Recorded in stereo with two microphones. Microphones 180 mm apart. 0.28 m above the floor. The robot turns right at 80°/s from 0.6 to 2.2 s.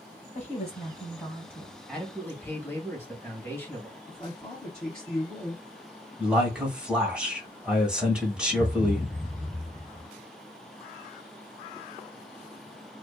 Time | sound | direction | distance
0.3 | a woman speaking | 120° left | 1.2 m
1.9 | a man speaking | 5° left (ahead or behind) | 1.1 m
4.1 | a man speaking | 35° left (ahead or behind) | 1.9 m
6.2 | a man speaking | 5° right (ahead or behind) | 1.0 m
8.6 | a thud | 15° left (ahead or behind) | 1.4 m